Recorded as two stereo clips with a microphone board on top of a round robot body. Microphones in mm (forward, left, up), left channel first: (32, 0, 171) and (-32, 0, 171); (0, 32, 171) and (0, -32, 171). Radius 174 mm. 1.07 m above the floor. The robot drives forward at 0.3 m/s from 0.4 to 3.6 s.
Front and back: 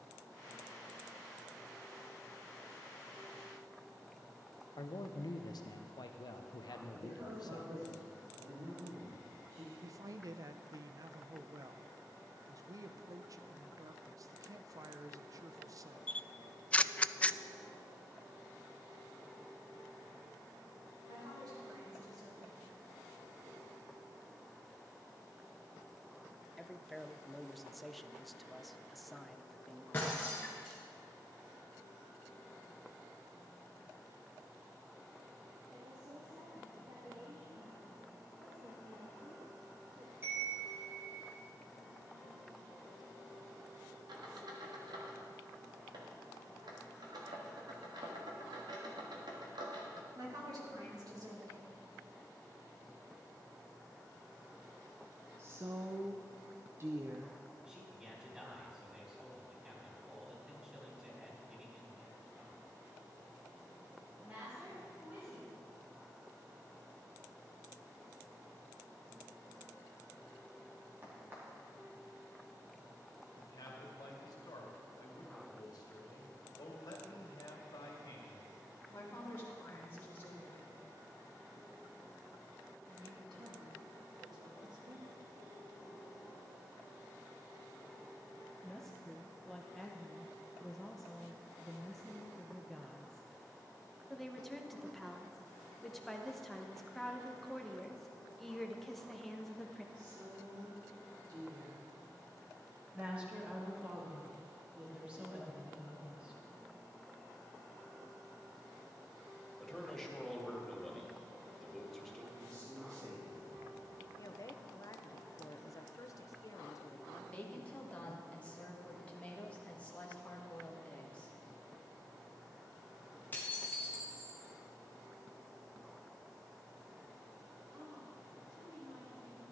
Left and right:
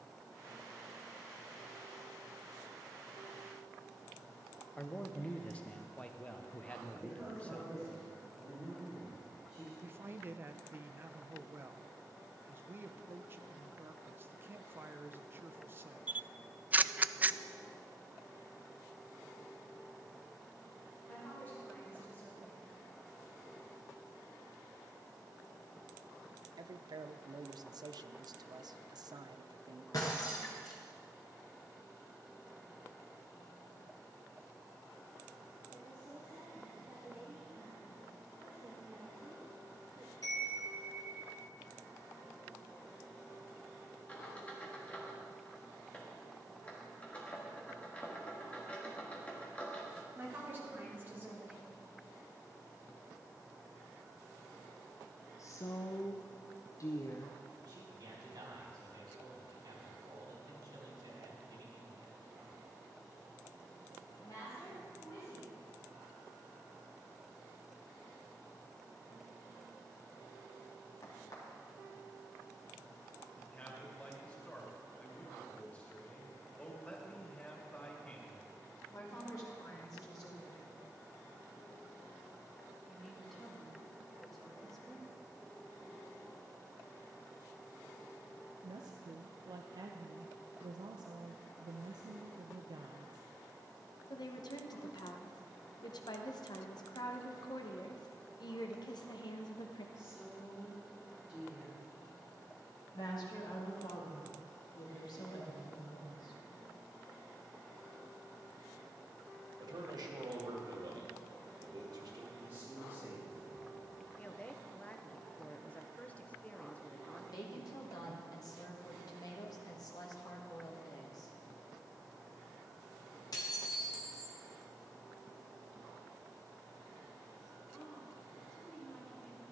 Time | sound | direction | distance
4.8 | a man speaking | 20° left | 0.8 m
6.9 | a woman speaking | 165° right | 4.5 m
9.8 | a man speaking | 145° right | 0.7 m
16.1 | a camera shutter | 55° right | 0.5 m
21.1 | a woman speaking | 150° left | 4.5 m
26.6 | a man speaking | 90° right | 0.6 m
29.9 | breaking glass | 60° left | 1.5 m
35.7 | a woman speaking | 150° right | 1.6 m
40.2 | a chime | 120° left | 4.5 m
44.1 | a squeak | 160° left | 1.7 m
50.1 | a woman speaking | 150° right | 2.5 m
55.4 | a woman speaking | 125° left | 0.7 m
57.6 | a man speaking | 105° right | 4.5 m
64.2 | a woman speaking | 120° left | 5 m
71.0 | a crack | 120° left | 3 m
73.4 | a man speaking | 20° left | 2 m
78.9 | a woman speaking | 60° left | 3 m
82.9 | a woman speaking | 175° left | 2.5 m
88.6 | a woman speaking | 90° right | 0.7 m
94.1 | a woman speaking | 85° left | 1.1 m
100.0 | a woman speaking | 165° right | 4.5 m
102.9 | a woman speaking | 105° left | 2.5 m
109.6 | a man speaking | 90° right | 2.5 m
112.4 | a man speaking | 150° right | 4.5 m
114.1 | a woman speaking | 25° left | 1.0 m
117.3 | a woman speaking | 70° left | 1.5 m
123.3 | dishes clattering | 65° left | 1.2 m
127.7 | a woman speaking | 170° left | 4 m